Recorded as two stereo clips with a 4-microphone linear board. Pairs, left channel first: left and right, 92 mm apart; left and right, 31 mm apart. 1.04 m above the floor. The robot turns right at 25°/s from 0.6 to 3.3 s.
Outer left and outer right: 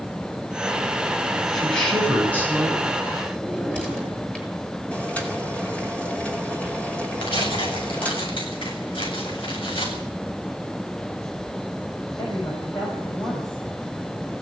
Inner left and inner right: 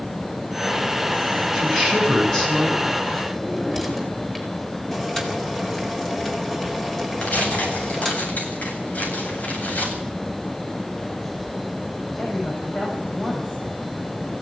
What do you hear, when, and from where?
1.5 s a woman speaking: straight ahead, 8.5 m; by 3.0 s 35° left, 8.5 m
3.3 s a drawer: 10° left (ahead or behind), 7.5 m
4.9 s boiling: 15° left (ahead or behind), 4 m
7.2 s tearing paper: 80° left, 8 m
12.2 s a woman speaking: 45° left (ahead or behind), 6.5 m